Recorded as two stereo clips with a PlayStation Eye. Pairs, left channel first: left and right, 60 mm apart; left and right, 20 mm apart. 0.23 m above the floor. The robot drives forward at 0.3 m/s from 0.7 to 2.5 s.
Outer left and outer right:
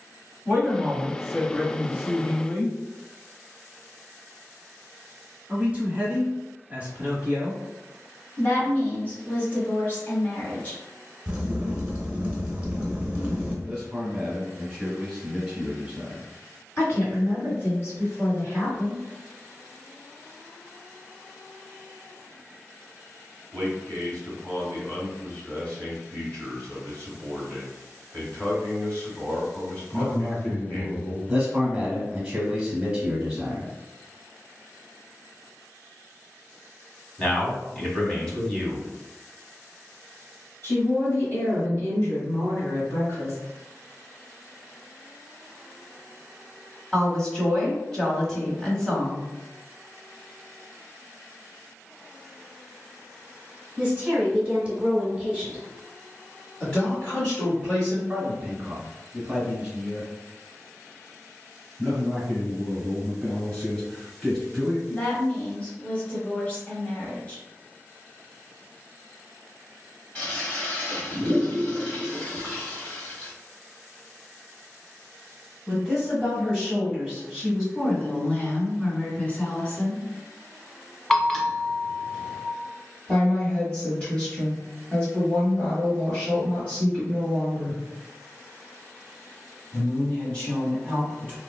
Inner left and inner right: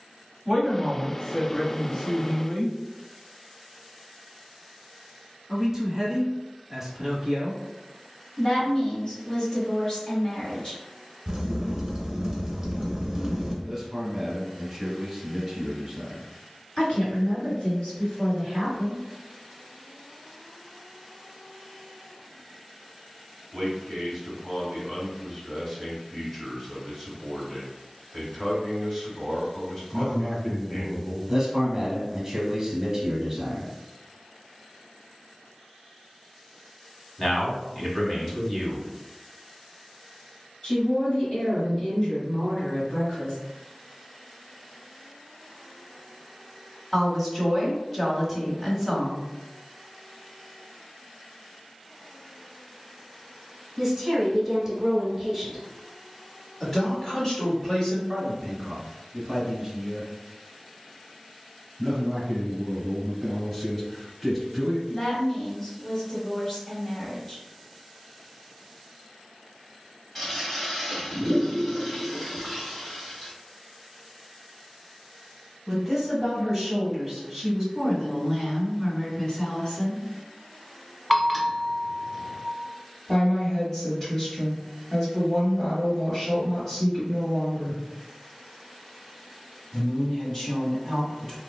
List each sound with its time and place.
0.5 s a man speaking: 40° left (ahead or behind), 1.8 m
5.5 s a man speaking: 25° right (ahead or behind), 1.0 m
8.4 s a woman speaking: 30° left (ahead or behind), 1.0 m
11.3 s a crack: 25° right (ahead or behind), 1.1 m
13.6 s a man speaking: 20° right (ahead or behind), 1.0 m
16.8 s a woman speaking: 40° left (ahead or behind), 1.9 m
23.5 s a man speaking: 20° left (ahead or behind), 1.4 m
29.9 s a man speaking: 30° left (ahead or behind), 1.3 m
31.3 s a man speaking: 10° right (ahead or behind), 1.0 m
37.2 s a man speaking: 5° left (ahead or behind), 1.2 m
40.6 s a woman speaking: 35° left (ahead or behind), 1.3 m
46.9 s a woman speaking: 10° left (ahead or behind), 1.0 m
53.8 s a woman speaking: 15° right (ahead or behind), 1.6 m
56.6 s a man speaking: 20° left (ahead or behind), 1.3 m
58.1 s a man speaking: 10° right (ahead or behind), 1.2 m
61.8 s a man speaking: 10° left (ahead or behind), 1.5 m
64.9 s a woman speaking: 25° left (ahead or behind), 1.0 m
70.2 s a toilet flushing: 20° left (ahead or behind), 1.3 m
75.7 s a woman speaking: 5° right (ahead or behind), 1.6 m
77.8 s a woman speaking: 30° left (ahead or behind), 2.0 m
81.1 s a bell: 5° left (ahead or behind), 0.6 m
83.1 s a woman speaking: 15° left (ahead or behind), 1.2 m
89.7 s a man speaking: 15° left (ahead or behind), 1.7 m